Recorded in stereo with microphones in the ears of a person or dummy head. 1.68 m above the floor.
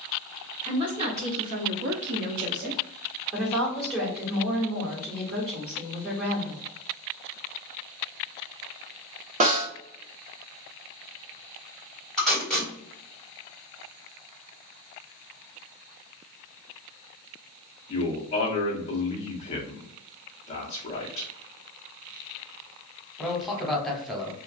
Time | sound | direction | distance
0.7 | a woman speaking | 25° right (ahead or behind) | 0.8 m
3.3 | a woman speaking | centre (ahead or behind) | 1.5 m
9.4 | a snare drum | 40° right (ahead or behind) | 0.9 m
12.2 | tape being pulled | 5° left (ahead or behind) | 1.5 m
17.9 | a man speaking | 35° left (ahead or behind) | 0.9 m
23.2 | a man speaking | centre (ahead or behind) | 0.7 m